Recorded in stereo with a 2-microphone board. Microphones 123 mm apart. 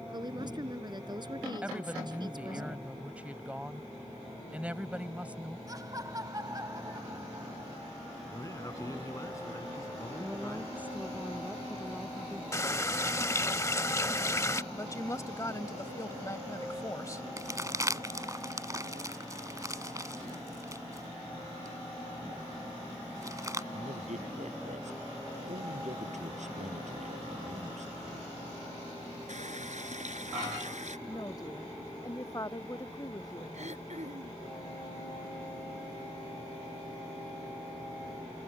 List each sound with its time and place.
0.1 s a woman speaking: 35° right (ahead or behind)
1.6 s a woman speaking: 10° right (ahead or behind)
5.7 s laughter: 30° right (ahead or behind)
8.2 s a man speaking: 30° left (ahead or behind)
10.2 s a woman speaking: 10° right (ahead or behind)
12.5 s a running tap: 25° left (ahead or behind)
14.7 s a woman speaking: 25° left (ahead or behind)
17.4 s crumpling: 30° right (ahead or behind)
23.7 s a man speaking: 70° right (ahead or behind)
29.3 s a running tap: 75° right (ahead or behind)
31.1 s a woman speaking: 30° left (ahead or behind)
33.5 s throat clearing: 70° right (ahead or behind)